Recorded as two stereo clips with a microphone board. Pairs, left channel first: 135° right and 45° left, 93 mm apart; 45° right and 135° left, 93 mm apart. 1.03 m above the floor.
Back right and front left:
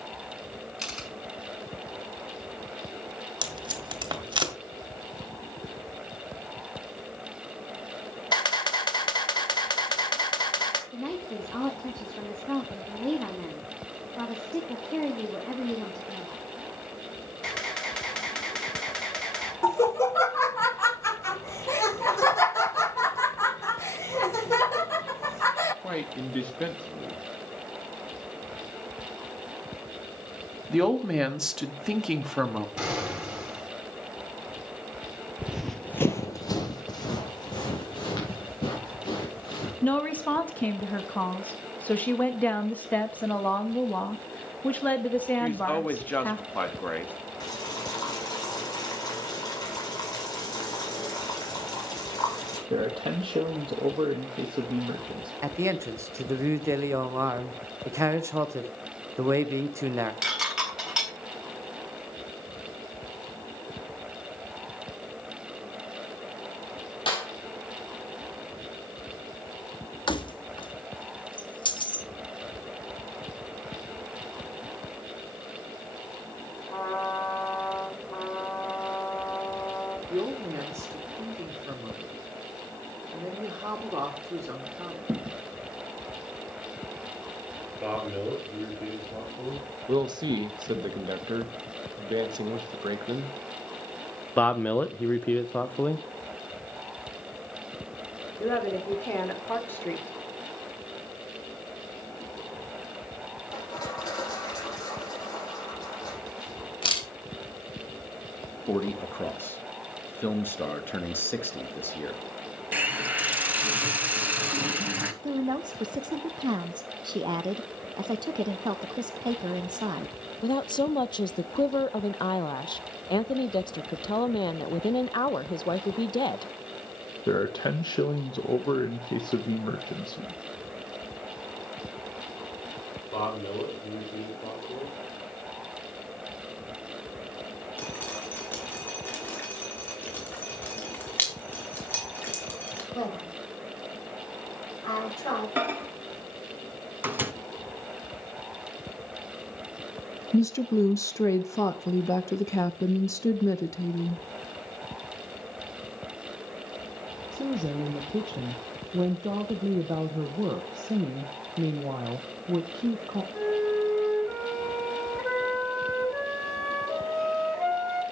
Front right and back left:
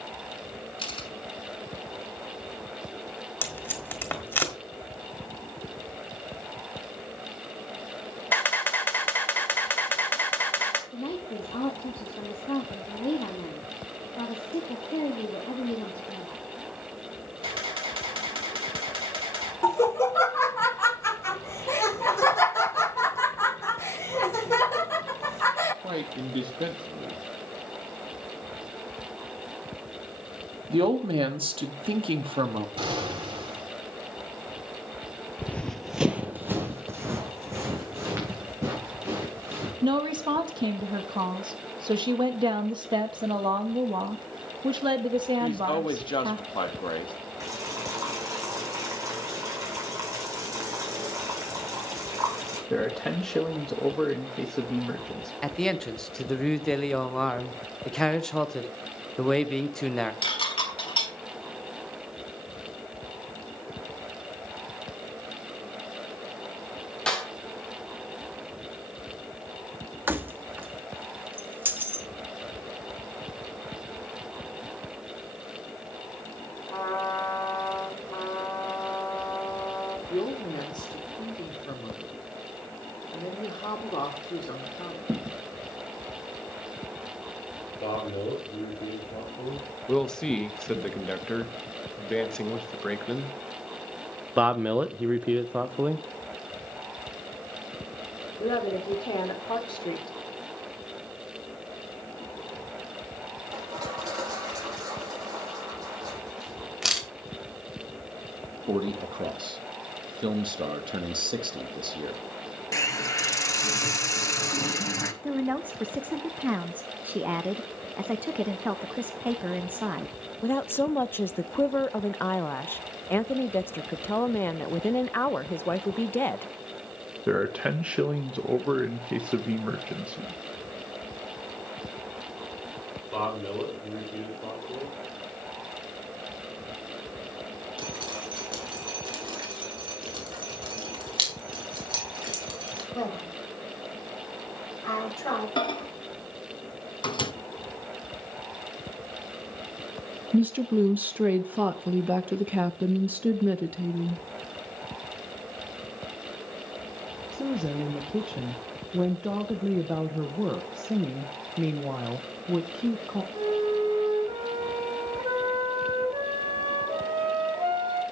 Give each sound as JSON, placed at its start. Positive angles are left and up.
{"t": 0.8, "sound": "a camera shutter", "azimuth_deg": -40, "distance_m": 5.0}
{"t": 3.4, "sound": "tape being pulled", "azimuth_deg": 20, "distance_m": 1.7}
{"t": 8.3, "sound": "a camera shutter", "azimuth_deg": -110, "distance_m": 1.4}
{"t": 10.9, "sound": "a woman speaking", "azimuth_deg": -55, "distance_m": 1.7}
{"t": 17.4, "sound": "a camera shutter", "azimuth_deg": 145, "distance_m": 3.5}
{"t": 19.6, "sound": "laughter", "azimuth_deg": -95, "distance_m": 0.7}
{"t": 25.8, "sound": "a man speaking", "azimuth_deg": 150, "distance_m": 1.4}
{"t": 30.7, "sound": "a woman speaking", "azimuth_deg": 130, "distance_m": 1.5}
{"t": 32.8, "sound": "an explosion", "azimuth_deg": 125, "distance_m": 5.0}
{"t": 35.4, "sound": "running footsteps", "azimuth_deg": -5, "distance_m": 1.1}
{"t": 39.8, "sound": "a woman speaking", "azimuth_deg": 155, "distance_m": 1.5}
{"t": 45.4, "sound": "a woman speaking", "azimuth_deg": -65, "distance_m": 1.4}
{"t": 47.4, "sound": "boiling", "azimuth_deg": -175, "distance_m": 4.5}
{"t": 52.7, "sound": "a man speaking", "azimuth_deg": 40, "distance_m": 1.1}
{"t": 55.4, "sound": "a man speaking", "azimuth_deg": 35, "distance_m": 0.9}
{"t": 60.2, "sound": "dishes clattering", "azimuth_deg": -40, "distance_m": 3.5}
{"t": 67.1, "sound": "a snare drum", "azimuth_deg": -125, "distance_m": 5.0}
{"t": 70.1, "sound": "keys jangling", "azimuth_deg": -160, "distance_m": 1.0}
{"t": 76.7, "sound": "a trumpet", "azimuth_deg": -90, "distance_m": 7.0}
{"t": 80.1, "sound": "a woman speaking", "azimuth_deg": -10, "distance_m": 2.0}
{"t": 85.1, "sound": "a thud", "azimuth_deg": 80, "distance_m": 1.2}
{"t": 87.8, "sound": "a man speaking", "azimuth_deg": -30, "distance_m": 5.0}
{"t": 89.9, "sound": "a man speaking", "azimuth_deg": 35, "distance_m": 1.2}
{"t": 94.4, "sound": "a man speaking", "azimuth_deg": 180, "distance_m": 0.6}
{"t": 98.4, "sound": "a woman speaking", "azimuth_deg": -70, "distance_m": 2.5}
{"t": 103.5, "sound": "crushing", "azimuth_deg": 180, "distance_m": 7.5}
{"t": 106.8, "sound": "a camera shutter", "azimuth_deg": -140, "distance_m": 3.0}
{"t": 108.7, "sound": "a man speaking", "azimuth_deg": 160, "distance_m": 1.0}
{"t": 112.7, "sound": "a hiss", "azimuth_deg": -15, "distance_m": 1.1}
{"t": 115.2, "sound": "a woman speaking", "azimuth_deg": 65, "distance_m": 0.7}
{"t": 120.4, "sound": "a woman speaking", "azimuth_deg": -110, "distance_m": 0.5}
{"t": 127.3, "sound": "a man speaking", "azimuth_deg": -150, "distance_m": 0.8}
{"t": 133.1, "sound": "a man speaking", "azimuth_deg": -135, "distance_m": 4.5}
{"t": 137.8, "sound": "dripping", "azimuth_deg": 160, "distance_m": 3.5}
{"t": 142.9, "sound": "a woman speaking", "azimuth_deg": -95, "distance_m": 5.5}
{"t": 145.6, "sound": "a microwave", "azimuth_deg": -20, "distance_m": 0.8}
{"t": 150.3, "sound": "a woman speaking", "azimuth_deg": -165, "distance_m": 0.8}
{"t": 157.3, "sound": "a woman speaking", "azimuth_deg": 65, "distance_m": 1.0}
{"t": 163.3, "sound": "a flute", "azimuth_deg": 130, "distance_m": 5.5}